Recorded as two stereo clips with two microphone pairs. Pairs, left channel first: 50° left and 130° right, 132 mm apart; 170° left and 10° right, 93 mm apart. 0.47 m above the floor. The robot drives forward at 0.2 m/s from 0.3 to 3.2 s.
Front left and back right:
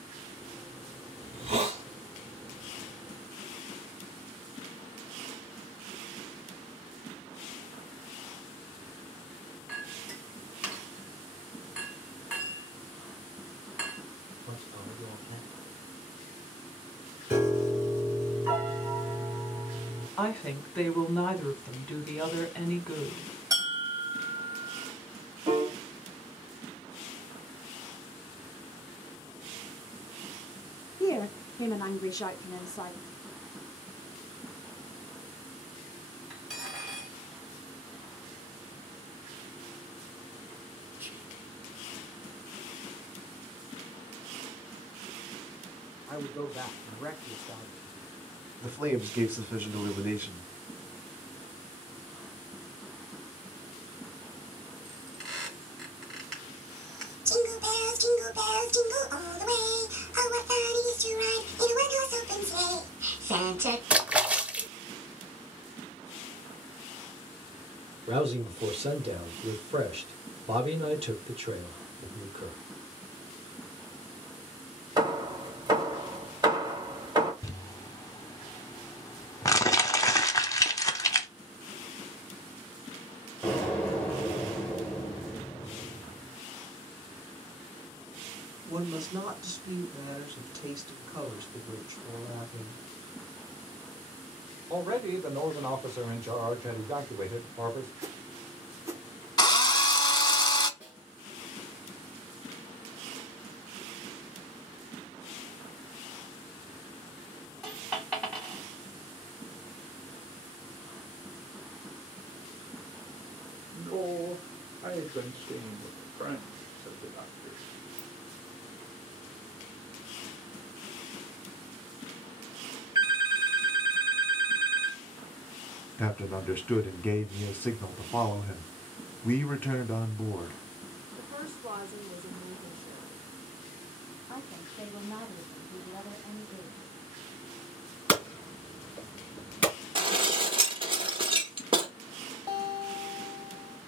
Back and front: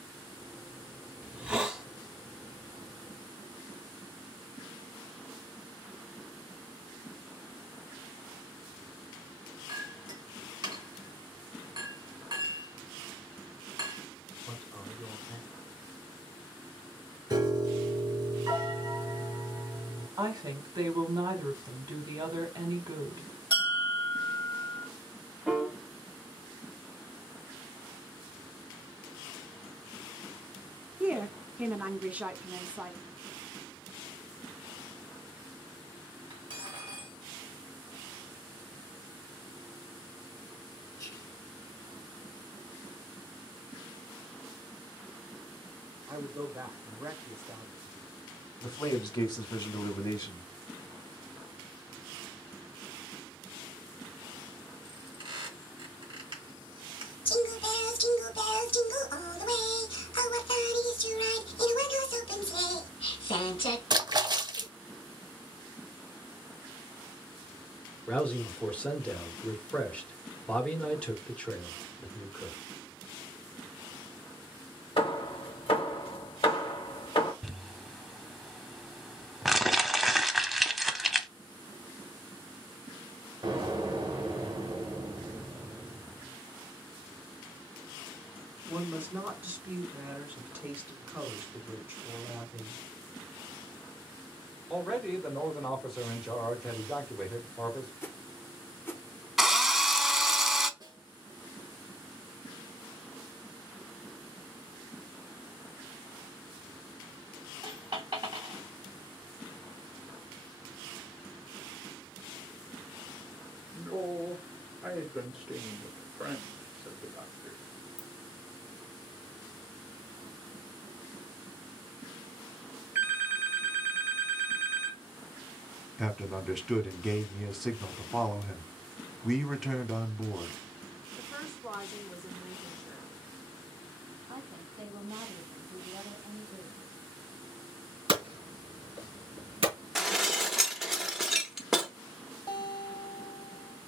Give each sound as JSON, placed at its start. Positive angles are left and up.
{"t": 1.2, "sound": "a hiss", "azimuth_deg": -90, "distance_m": 0.9}
{"t": 9.7, "sound": "a clink", "azimuth_deg": -50, "distance_m": 2.5}
{"t": 14.4, "sound": "a man speaking", "azimuth_deg": -125, "distance_m": 1.7}
{"t": 17.3, "sound": "a piano", "azimuth_deg": -60, "distance_m": 2.0}
{"t": 20.2, "sound": "a woman speaking", "azimuth_deg": -30, "distance_m": 1.5}
{"t": 23.5, "sound": "a bell", "azimuth_deg": 170, "distance_m": 2.0}
{"t": 25.5, "sound": "a piano", "azimuth_deg": -95, "distance_m": 0.9}
{"t": 31.0, "sound": "a woman speaking", "azimuth_deg": 50, "distance_m": 0.7}
{"t": 36.3, "sound": "cutlery clinking", "azimuth_deg": -40, "distance_m": 2.0}
{"t": 41.0, "sound": "whispering", "azimuth_deg": 165, "distance_m": 1.1}
{"t": 46.1, "sound": "a man speaking", "azimuth_deg": -30, "distance_m": 0.8}
{"t": 48.6, "sound": "a man speaking", "azimuth_deg": 155, "distance_m": 1.3}
{"t": 54.9, "sound": "a squeak", "azimuth_deg": -40, "distance_m": 2.5}
{"t": 57.2, "sound": "singing", "azimuth_deg": 155, "distance_m": 1.2}
{"t": 63.9, "sound": "a splash", "azimuth_deg": -50, "distance_m": 0.6}
{"t": 68.1, "sound": "a man speaking", "azimuth_deg": -120, "distance_m": 1.3}
{"t": 75.0, "sound": "hammering", "azimuth_deg": 170, "distance_m": 0.9}
{"t": 77.4, "sound": "crumpling", "azimuth_deg": 80, "distance_m": 0.6}
{"t": 83.4, "sound": "an explosion", "azimuth_deg": -30, "distance_m": 1.4}
{"t": 88.7, "sound": "a woman speaking", "azimuth_deg": -80, "distance_m": 2.0}
{"t": 94.7, "sound": "a man speaking", "azimuth_deg": -100, "distance_m": 1.4}
{"t": 98.0, "sound": "a whoosh", "azimuth_deg": -170, "distance_m": 0.8}
{"t": 99.4, "sound": "a drill", "azimuth_deg": 80, "distance_m": 0.6}
{"t": 100.8, "sound": "a snare drum", "azimuth_deg": -50, "distance_m": 2.5}
{"t": 107.6, "sound": "a dropped coin", "azimuth_deg": -40, "distance_m": 2.5}
{"t": 113.7, "sound": "a man speaking", "azimuth_deg": -85, "distance_m": 1.5}
{"t": 118.0, "sound": "a ringtone", "azimuth_deg": -145, "distance_m": 1.1}
{"t": 123.0, "sound": "a phone ringing", "azimuth_deg": -75, "distance_m": 1.6}
{"t": 126.0, "sound": "a man speaking", "azimuth_deg": 80, "distance_m": 0.9}
{"t": 131.2, "sound": "a woman speaking", "azimuth_deg": -110, "distance_m": 1.0}
{"t": 134.3, "sound": "a woman speaking", "azimuth_deg": -20, "distance_m": 3.0}
{"t": 138.1, "sound": "hammering", "azimuth_deg": -25, "distance_m": 2.5}
{"t": 139.9, "sound": "dishes clattering", "azimuth_deg": -100, "distance_m": 0.8}
{"t": 142.5, "sound": "a guitar", "azimuth_deg": 180, "distance_m": 2.0}